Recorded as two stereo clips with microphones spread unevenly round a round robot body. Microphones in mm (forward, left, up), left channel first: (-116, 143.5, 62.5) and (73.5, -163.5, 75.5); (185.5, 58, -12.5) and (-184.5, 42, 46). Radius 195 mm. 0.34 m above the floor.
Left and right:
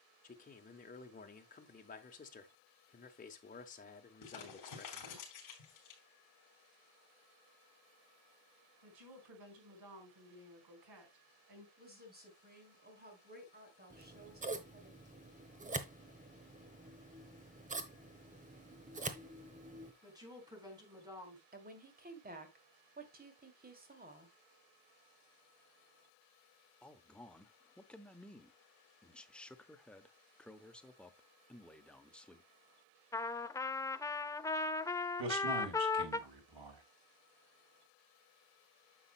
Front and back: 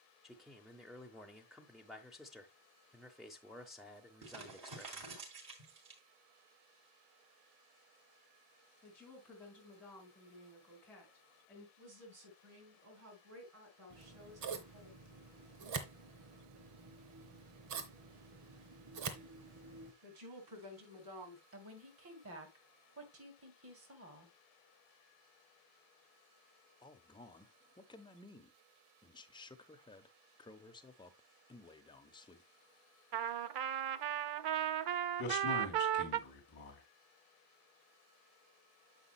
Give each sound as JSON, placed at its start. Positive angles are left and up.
{"t": 0.2, "sound": "a man speaking", "azimuth_deg": 80, "distance_m": 1.0}
{"t": 4.2, "sound": "crumpling", "azimuth_deg": 150, "distance_m": 3.5}
{"t": 8.8, "sound": "a woman speaking", "azimuth_deg": -80, "distance_m": 4.5}
{"t": 11.8, "sound": "a woman speaking", "azimuth_deg": -120, "distance_m": 4.0}
{"t": 13.9, "sound": "scissors", "azimuth_deg": -130, "distance_m": 1.1}
{"t": 20.0, "sound": "a woman speaking", "azimuth_deg": -140, "distance_m": 4.0}
{"t": 21.5, "sound": "a woman speaking", "azimuth_deg": -120, "distance_m": 2.0}
{"t": 26.8, "sound": "a man speaking", "azimuth_deg": 40, "distance_m": 0.9}
{"t": 33.1, "sound": "a trumpet", "azimuth_deg": -160, "distance_m": 0.6}
{"t": 35.2, "sound": "a man speaking", "azimuth_deg": -50, "distance_m": 3.0}